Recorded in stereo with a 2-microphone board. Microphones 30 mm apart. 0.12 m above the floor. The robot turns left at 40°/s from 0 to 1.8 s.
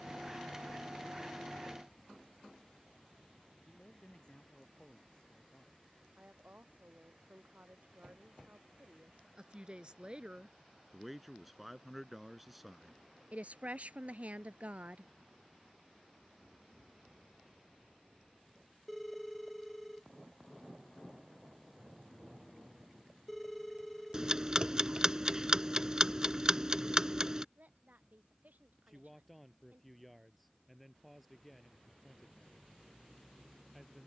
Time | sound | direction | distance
3.6 | a man speaking | 30° left (ahead or behind) | ?
6.2 | a woman speaking | 65° right (ahead or behind) | ?
9.4 | a woman speaking | 35° right (ahead or behind) | ?
10.9 | a man speaking | 5° right (ahead or behind) | ?
13.3 | a woman speaking | 55° right (ahead or behind) | ?
18.9 | a phone ringing | 5° left (ahead or behind) | ?
24.1 | ticking | 20° right (ahead or behind) | ?
27.6 | a woman speaking | 65° right (ahead or behind) | ?
28.9 | a man speaking | centre (ahead or behind) | ?